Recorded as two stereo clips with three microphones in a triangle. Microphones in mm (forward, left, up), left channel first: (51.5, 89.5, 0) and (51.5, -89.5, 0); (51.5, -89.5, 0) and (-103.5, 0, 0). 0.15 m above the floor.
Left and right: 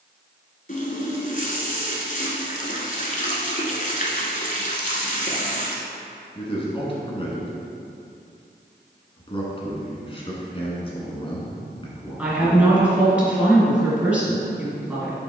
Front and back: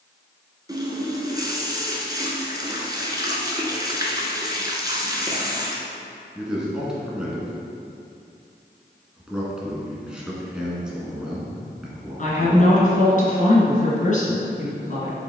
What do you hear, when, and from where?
0.7 s a running tap: 90° left, 1.0 m
6.3 s a man speaking: 70° left, 1.4 m
12.2 s a woman speaking: 10° right, 2.0 m